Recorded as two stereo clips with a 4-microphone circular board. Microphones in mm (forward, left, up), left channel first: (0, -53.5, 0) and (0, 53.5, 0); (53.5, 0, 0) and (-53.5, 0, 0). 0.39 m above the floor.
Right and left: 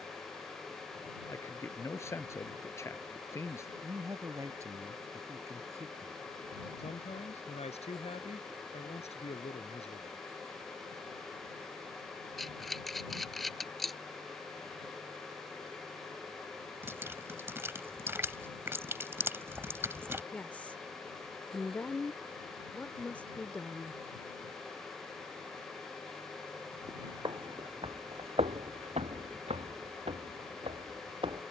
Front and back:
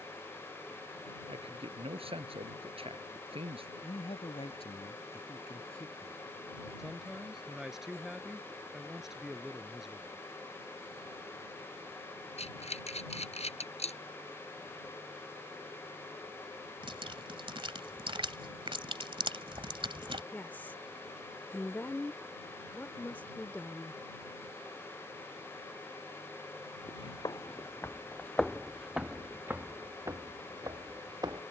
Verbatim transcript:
I could get no sense out of the text, the things that you have a right to me if you can kick me. Sometimes, when I was too happy, I wants to be a little miserable. Yes. And then, what must be done?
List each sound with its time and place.
1.3 s a man speaking: 155° right
3.8 s a man speaking: 30° left
6.8 s a man speaking: 95° right
12.4 s breathing: straight ahead
16.8 s dripping: 155° left
20.3 s a woman speaking: 40° right
26.9 s footsteps: 40° left; by 31.4 s 130° left